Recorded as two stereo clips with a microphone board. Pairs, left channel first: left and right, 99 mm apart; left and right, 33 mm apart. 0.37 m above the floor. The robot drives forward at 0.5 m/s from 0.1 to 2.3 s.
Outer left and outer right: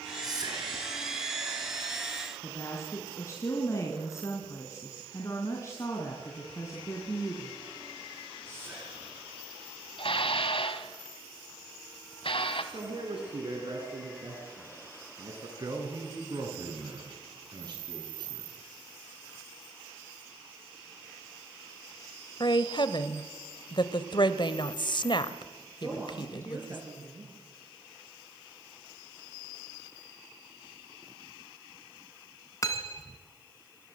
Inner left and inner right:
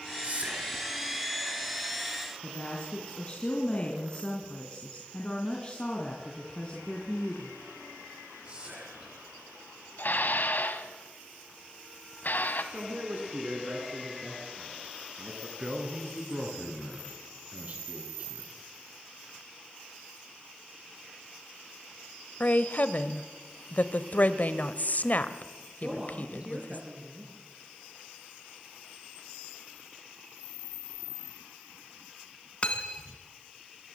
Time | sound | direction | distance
0.2 | whispering | 40° right (ahead or behind) | 5 m
2.4 | a woman speaking | 30° left (ahead or behind) | 3 m
8.4 | whispering | 30° right (ahead or behind) | 9 m
10.0 | dishes clattering | 65° left (ahead or behind) | 1.6 m
12.7 | a man speaking | 60° right (ahead or behind) | 4 m
15.6 | a man speaking | 45° right (ahead or behind) | 5.5 m
22.4 | a woman speaking | 50° left (ahead or behind) | 1.2 m
25.8 | a woman speaking | 30° right (ahead or behind) | 7 m
32.6 | cutlery clinking | 35° left (ahead or behind) | 2 m